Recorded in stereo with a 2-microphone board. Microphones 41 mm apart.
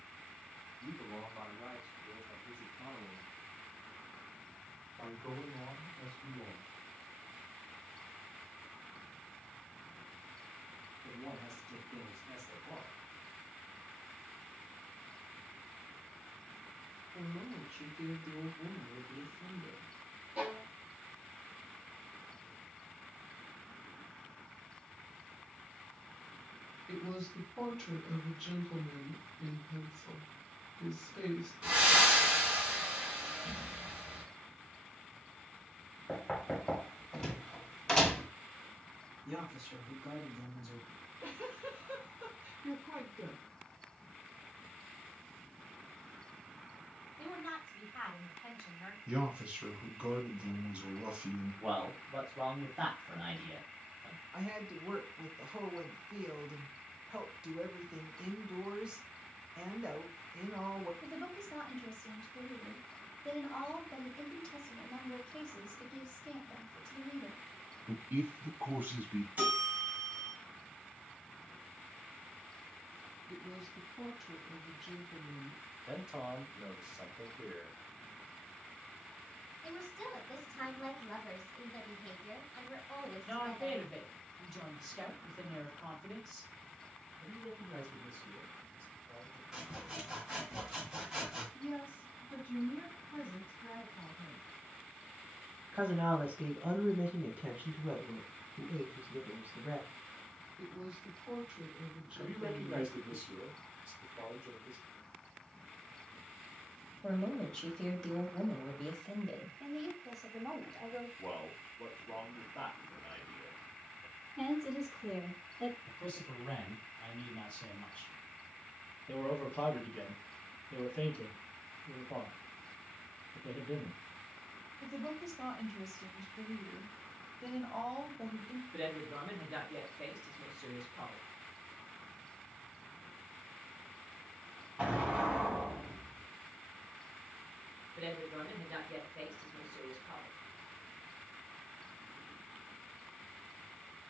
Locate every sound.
0.8 s a man speaking: 20° left (ahead or behind), 1.5 m; by 3.3 s 35° right (ahead or behind), 2.5 m
5.0 s a man speaking: 15° left (ahead or behind), 1.4 m
11.0 s a man speaking: 10° left (ahead or behind), 2.5 m
17.1 s a woman speaking: 10° right (ahead or behind), 3 m
20.4 s a violin: 35° right (ahead or behind), 1.9 m
26.9 s a woman speaking: 10° left (ahead or behind), 2.5 m
31.6 s breathing: 25° right (ahead or behind), 3 m
36.1 s knocking: 20° left (ahead or behind), 1.3 m
39.2 s a man speaking: 10° left (ahead or behind), 1.9 m
40.9 s a giggle: 50° right (ahead or behind), 2.5 m
47.2 s a woman speaking: 40° left (ahead or behind), 1.7 m
49.1 s a man speaking: 25° right (ahead or behind), 1.1 m
51.6 s a man speaking: 20° right (ahead or behind), 1.2 m
54.3 s a woman speaking: 20° right (ahead or behind), 0.9 m
61.0 s a woman speaking: 20° left (ahead or behind), 0.9 m
67.9 s a man speaking: 55° right (ahead or behind), 2 m
69.4 s a bell: 40° right (ahead or behind), 2.5 m
73.3 s a woman speaking: 5° right (ahead or behind), 1.3 m
75.9 s a man speaking: 10° right (ahead or behind), 0.9 m
79.6 s a woman speaking: 15° left (ahead or behind), 1.4 m
83.2 s a woman speaking: centre (ahead or behind), 1.6 m
87.2 s a man speaking: 40° right (ahead or behind), 3 m
89.5 s sawing: 10° right (ahead or behind), 1.6 m
91.5 s a woman speaking: 50° left (ahead or behind), 2.5 m
95.7 s a woman speaking: 40° right (ahead or behind), 1.4 m
100.6 s a woman speaking: 15° right (ahead or behind), 1.3 m
102.2 s a man speaking: 25° right (ahead or behind), 3 m
107.0 s a woman speaking: 20° left (ahead or behind), 0.9 m
109.6 s a woman speaking: centre (ahead or behind), 1.1 m
111.2 s a man speaking: 30° left (ahead or behind), 1.4 m
114.4 s a woman speaking: 5° right (ahead or behind), 2.5 m
115.8 s a man speaking: 35° left (ahead or behind), 2.5 m
119.1 s a man speaking: 40° left (ahead or behind), 1.5 m
124.8 s a woman speaking: centre (ahead or behind), 1.2 m
128.7 s a man speaking: 15° right (ahead or behind), 2 m
134.8 s an explosion: 25° right (ahead or behind), 1.9 m
138.0 s a man speaking: 30° right (ahead or behind), 3 m